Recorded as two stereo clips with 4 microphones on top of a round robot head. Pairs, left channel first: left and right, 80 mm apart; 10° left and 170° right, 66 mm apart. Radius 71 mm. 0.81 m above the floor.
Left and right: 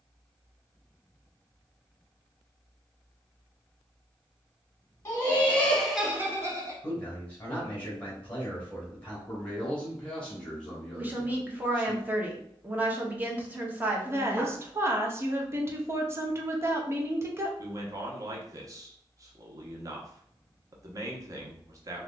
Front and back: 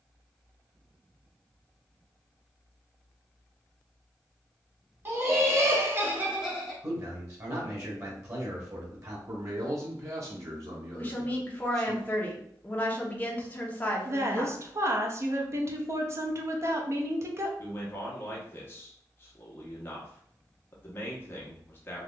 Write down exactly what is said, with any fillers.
Food values are not measured by the pleasure afforded the pound. For males and passengers, on the We other shall meet hand, before I am see. thirty, when I shall begin to turn aside from the That is path. twice you have been to Fort Sumter without meaning to go. We went on like this, slowly enough. But the main thing was that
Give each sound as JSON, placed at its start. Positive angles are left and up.
{"t": 5.0, "sound": "laughter", "azimuth_deg": 145, "distance_m": 1.8}
{"t": 6.8, "sound": "a man speaking", "azimuth_deg": 160, "distance_m": 1.9}
{"t": 9.3, "sound": "a man speaking", "azimuth_deg": 165, "distance_m": 0.9}
{"t": 10.9, "sound": "a woman speaking", "azimuth_deg": -40, "distance_m": 1.0}
{"t": 14.1, "sound": "a woman speaking", "azimuth_deg": -140, "distance_m": 0.7}
{"t": 17.6, "sound": "a man speaking", "azimuth_deg": -45, "distance_m": 1.1}